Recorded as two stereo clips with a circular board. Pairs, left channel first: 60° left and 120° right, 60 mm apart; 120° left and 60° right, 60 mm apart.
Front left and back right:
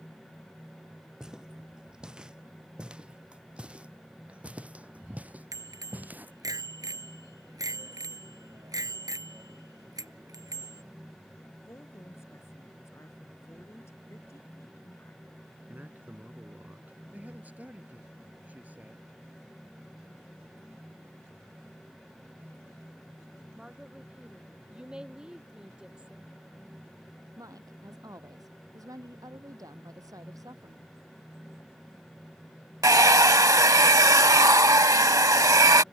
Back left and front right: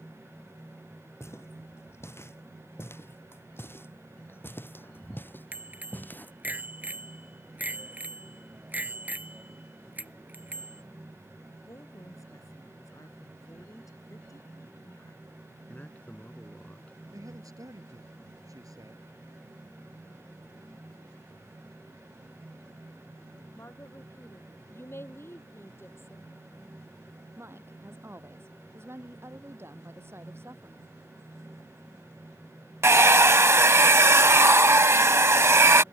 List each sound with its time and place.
1.2 s footsteps: 160° left; by 6.3 s straight behind
5.5 s a bicycle bell: 120° right
11.7 s a woman speaking: 100° left
15.7 s a man speaking: 175° right
17.1 s a man speaking: 55° right
23.6 s a woman speaking: 165° left
27.4 s a woman speaking: 105° right
32.8 s a hair dryer: 100° right